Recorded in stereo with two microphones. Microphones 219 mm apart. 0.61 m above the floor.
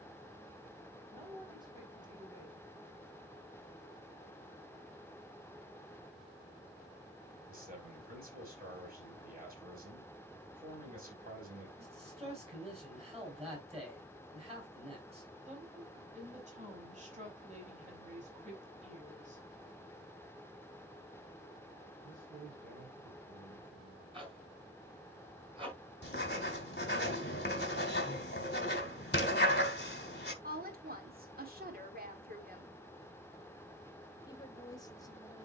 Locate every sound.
1.1 s a man speaking: 20° right (ahead or behind), 4.5 m
7.5 s a man speaking: 40° right (ahead or behind), 4.5 m
11.8 s a man speaking: 25° right (ahead or behind), 5 m
15.4 s a woman speaking: 30° right (ahead or behind), 5 m
22.0 s a man speaking: 55° right (ahead or behind), 2.5 m
24.1 s a zipper: 25° right (ahead or behind), 4 m
26.0 s writing: 50° left (ahead or behind), 1.5 m
30.4 s a woman speaking: 40° right (ahead or behind), 1.9 m
34.3 s a woman speaking: 15° left (ahead or behind), 1.2 m